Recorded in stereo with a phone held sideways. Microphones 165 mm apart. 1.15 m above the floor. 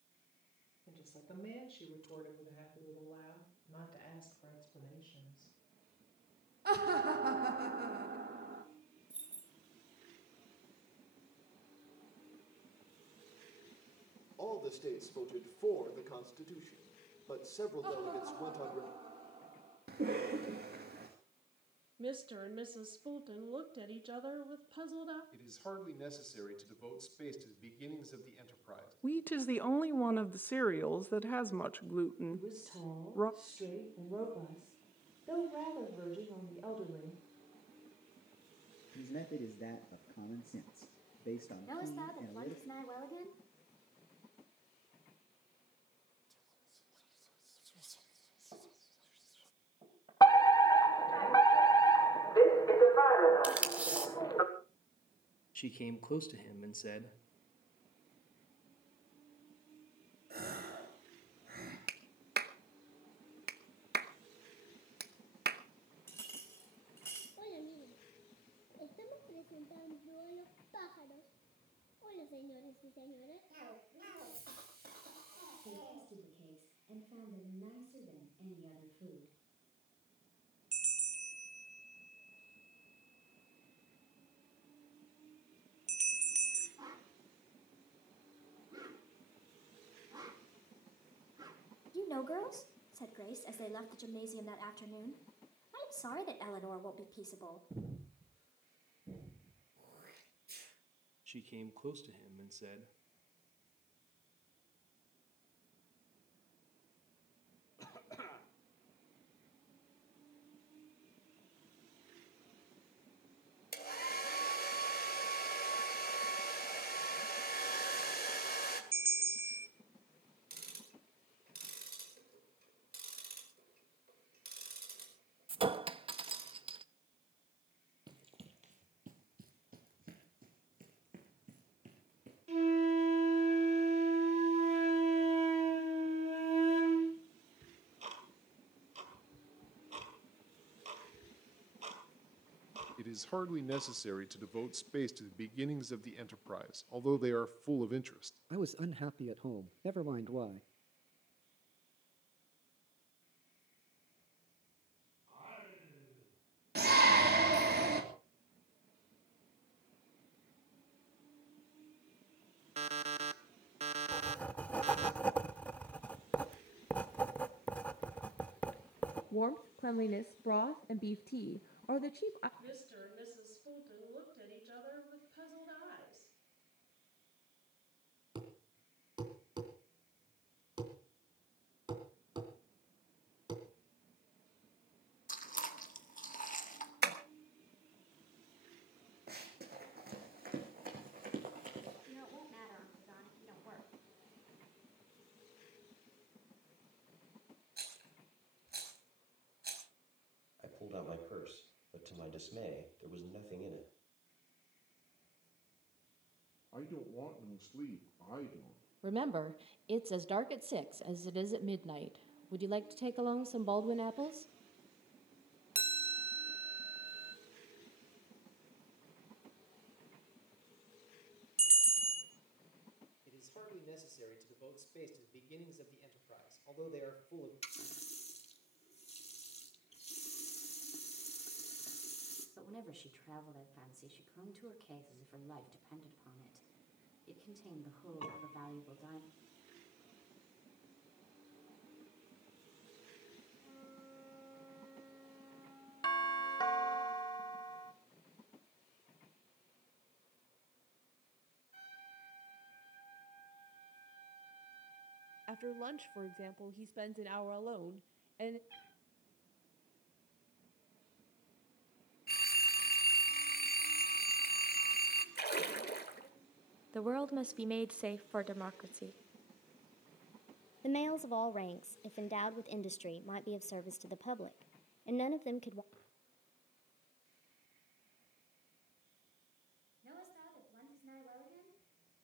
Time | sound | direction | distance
0.9 | a woman speaking | 35° left (ahead or behind) | 4.5 m
6.7 | laughter | 75° right (ahead or behind) | 1.3 m
9.1 | keys jangling | 5° right (ahead or behind) | 1.4 m
14.4 | a man speaking | 20° left (ahead or behind) | 4.5 m
17.8 | laughter | 35° right (ahead or behind) | 3.5 m
19.9 | a cough | 70° right (ahead or behind) | 2.5 m
22.0 | a woman speaking | 30° right (ahead or behind) | 2.5 m
25.3 | a man speaking | 5° left (ahead or behind) | 6 m
29.0 | a woman speaking | 10° left (ahead or behind) | 0.9 m
32.3 | a woman speaking | 5° right (ahead or behind) | 5 m
38.9 | a man speaking | 65° left (ahead or behind) | 1.4 m
41.6 | a woman speaking | 20° left (ahead or behind) | 3.5 m
46.3 | whispering | centre (ahead or behind) | 0.6 m
48.5 | knocking | 35° right (ahead or behind) | 3.5 m
50.2 | a fire alarm | 20° left (ahead or behind) | 1.6 m
53.4 | tape being pulled | 5° right (ahead or behind) | 2 m
55.5 | a man speaking | 55° left (ahead or behind) | 1.5 m
60.3 | a gasp | 65° right (ahead or behind) | 3.5 m
61.9 | a clap | 75° right (ahead or behind) | 0.9 m
66.1 | a clink | 15° left (ahead or behind) | 5 m
67.4 | a child speaking | 65° left (ahead or behind) | 1.4 m
73.5 | a cough | 65° right (ahead or behind) | 8 m
75.6 | a woman speaking | 40° right (ahead or behind) | 6 m
80.7 | a bell | 45° right (ahead or behind) | 1.0 m
86.8 | a whoosh | 20° right (ahead or behind) | 2.5 m
91.9 | a woman speaking | 20° left (ahead or behind) | 3 m
97.7 | breathing | 15° right (ahead or behind) | 6.5 m
99.8 | throat clearing | 70° right (ahead or behind) | 8 m
101.3 | a man speaking | 45° right (ahead or behind) | 1.6 m
107.8 | a cough | 20° left (ahead or behind) | 2.5 m
113.7 | a hair dryer | 65° left (ahead or behind) | 2 m
118.9 | a bell | 15° right (ahead or behind) | 1.1 m
120.5 | ticking | 65° right (ahead or behind) | 5.5 m
125.5 | a clink | 35° right (ahead or behind) | 0.5 m
128.1 | running footsteps | 25° right (ahead or behind) | 1.8 m
132.5 | a flute | 45° right (ahead or behind) | 4 m
137.6 | ticking | 45° right (ahead or behind) | 2.5 m
143.0 | a man speaking | centre (ahead or behind) | 0.5 m
148.5 | a man speaking | 35° right (ahead or behind) | 0.6 m
155.3 | singing | 40° right (ahead or behind) | 9 m
156.8 | a shout | 75° right (ahead or behind) | 3 m
162.8 | an alarm clock | 40° right (ahead or behind) | 0.8 m
164.1 | writing | 10° left (ahead or behind) | 0.8 m
169.3 | a woman speaking | 70° left (ahead or behind) | 0.5 m
172.6 | a woman speaking | 85° right | 8.5 m
178.3 | a thud | 25° right (ahead or behind) | 3 m
185.3 | chewing | 55° left (ahead or behind) | 1.4 m
187.0 | tapping | 80° right | 1.4 m
189.3 | running footsteps | 75° right (ahead or behind) | 4 m
192.1 | a woman speaking | 5° right (ahead or behind) | 8 m
197.8 | a rattle | 75° right (ahead or behind) | 5.5 m
200.6 | a man speaking | 40° right (ahead or behind) | 6 m
206.7 | a man speaking | 25° left (ahead or behind) | 2 m
209.0 | a woman speaking | 35° right (ahead or behind) | 1.2 m
215.8 | a chime | 15° right (ahead or behind) | 1.1 m
221.6 | a bell | 60° left (ahead or behind) | 1.6 m
223.3 | a man speaking | 45° left (ahead or behind) | 4.5 m
227.6 | a running tap | 40° left (ahead or behind) | 2.0 m
232.6 | a woman speaking | centre (ahead or behind) | 3.5 m
238.2 | a piano | 45° left (ahead or behind) | 4.5 m
243.6 | a flute | 10° right (ahead or behind) | 9 m
246.0 | a doorbell | 25° left (ahead or behind) | 0.9 m
251.7 | a trumpet | 40° left (ahead or behind) | 8.5 m
255.5 | a woman speaking | 50° right (ahead or behind) | 0.7 m
258.7 | a cat meowing | 15° right (ahead or behind) | 6 m
262.3 | a phone ringing | 65° left (ahead or behind) | 1.2 m
265.4 | a splash | 75° left (ahead or behind) | 1.9 m
266.9 | a woman speaking | 5° right (ahead or behind) | 0.9 m
270.8 | a woman speaking | 40° left (ahead or behind) | 0.6 m
275.9 | a drawer | 15° left (ahead or behind) | 9 m
280.0 | a woman speaking | 80° right | 7.5 m